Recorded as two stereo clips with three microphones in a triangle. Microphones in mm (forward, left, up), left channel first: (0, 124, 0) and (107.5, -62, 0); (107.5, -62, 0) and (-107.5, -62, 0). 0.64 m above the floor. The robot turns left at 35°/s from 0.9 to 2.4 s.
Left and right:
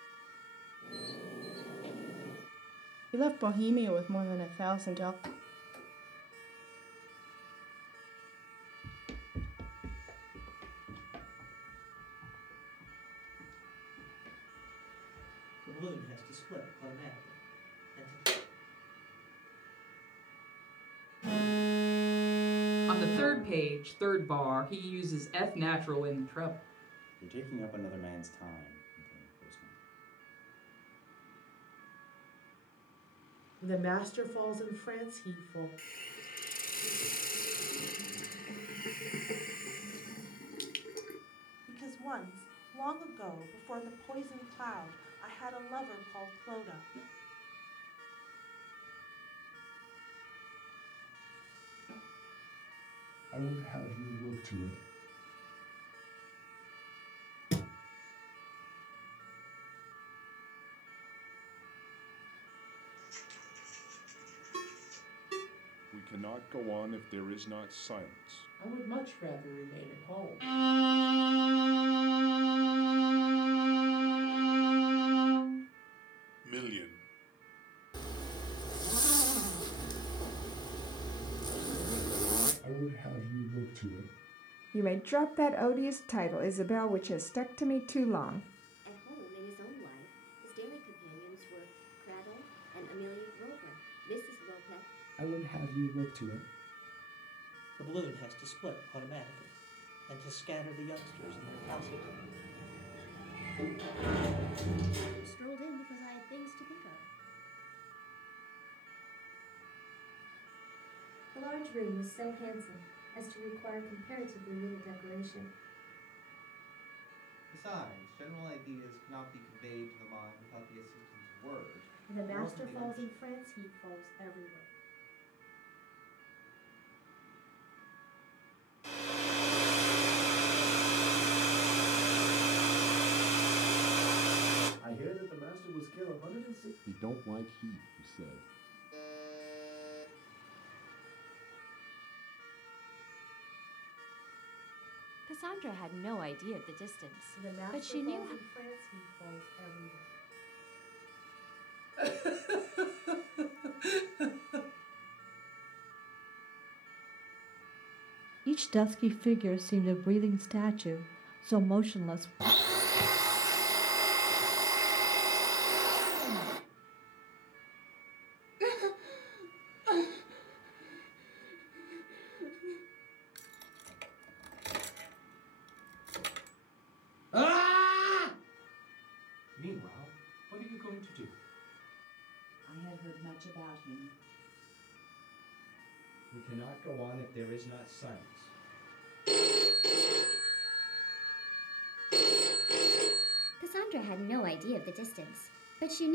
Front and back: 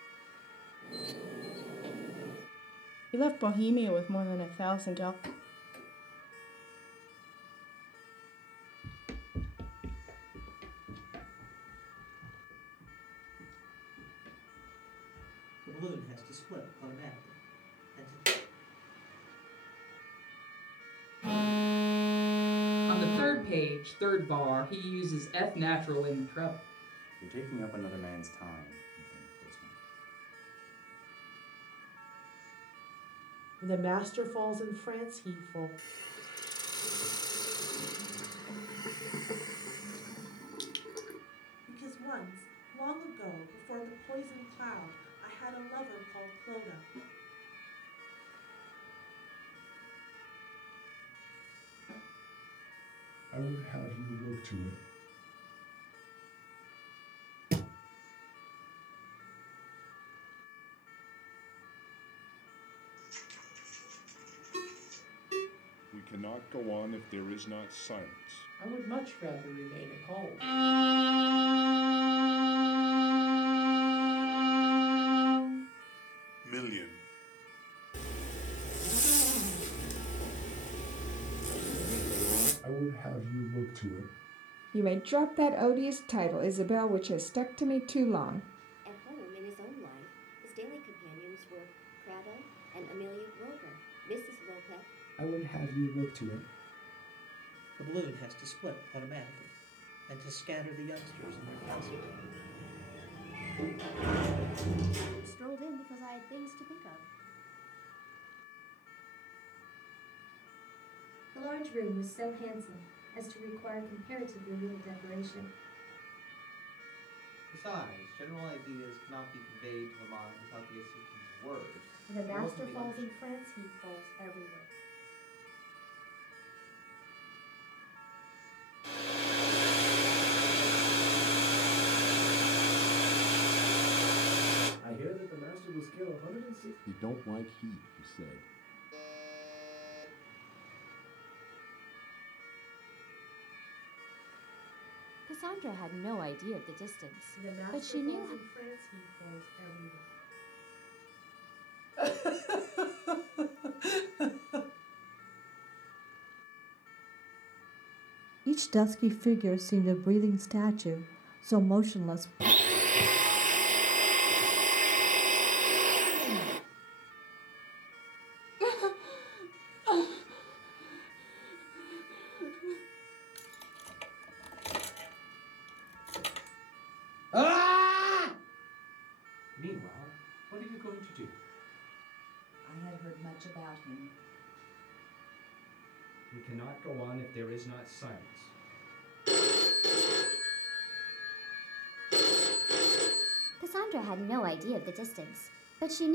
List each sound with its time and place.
3.1 s a woman speaking: 25° right, 0.6 m
5.2 s a pop: 50° left, 2 m
8.8 s running footsteps: 90° right, 0.7 m; by 15.3 s 150° right, 3.5 m
15.7 s a man speaking: 140° right, 6 m
18.3 s a clap: 130° right, 1.5 m
21.2 s an alarm: 95° left, 3 m
22.9 s a woman speaking: 30° left, 1.7 m
27.2 s a man speaking: 75° left, 1.8 m
33.6 s a woman speaking: 120° left, 1.7 m
35.8 s a hiss: 70° left, 0.6 m
41.7 s a woman speaking: 35° left, 1.5 m
47.0 s a snare drum: 110° right, 4 m
51.9 s a snare drum: 75° left, 3 m
53.3 s a man speaking: 160° right, 3 m
57.5 s a thud: 140° left, 1.5 m
63.0 s scissors: 115° right, 4.5 m
64.5 s a ringtone: 120° right, 1.8 m
65.9 s a man speaking: 15° right, 0.6 m
68.6 s a woman speaking: 90° left, 4 m
70.4 s a violin: 115° left, 3 m
76.4 s a man speaking: 55° right, 0.8 m
77.9 s a zipper: 50° left, 1.4 m
82.6 s a man speaking: 110° right, 2.5 m
84.7 s a woman speaking: 175° right, 0.6 m
88.8 s a woman speaking: 130° left, 1.3 m
95.2 s a man speaking: 30° right, 1.0 m
97.8 s a man speaking: 170° left, 1.3 m
101.0 s a sliding door: 125° right, 3.5 m
105.2 s a woman speaking: 105° left, 0.9 m
111.3 s a woman speaking: 140° right, 6 m
117.5 s a man speaking: 115° right, 4 m
122.1 s a woman speaking: 95° left, 3.5 m
128.8 s a hair dryer: 60° left, 3 m
134.8 s a man speaking: 145° right, 3.5 m
136.9 s a man speaking: 30° right, 0.5 m
138.9 s a buzzer: 125° right, 5.5 m
145.3 s a woman speaking: 145° right, 0.5 m
147.4 s a woman speaking: 160° right, 2 m
152.0 s a giggle: 70° right, 1.3 m
158.5 s a woman speaking: 135° right, 0.5 m
162.4 s a blender: 130° right, 0.6 m
168.6 s a gasp: 55° right, 0.9 m
173.3 s keys jangling: 55° right, 0.8 m
177.3 s a scream: 110° left, 3 m
179.6 s a man speaking: 135° right, 5.5 m
182.6 s a woman speaking: 115° right, 4 m
186.3 s a man speaking: 105° right, 3.5 m
189.3 s a phone ringing: 165° left, 1.5 m
193.6 s a woman speaking: 115° left, 0.8 m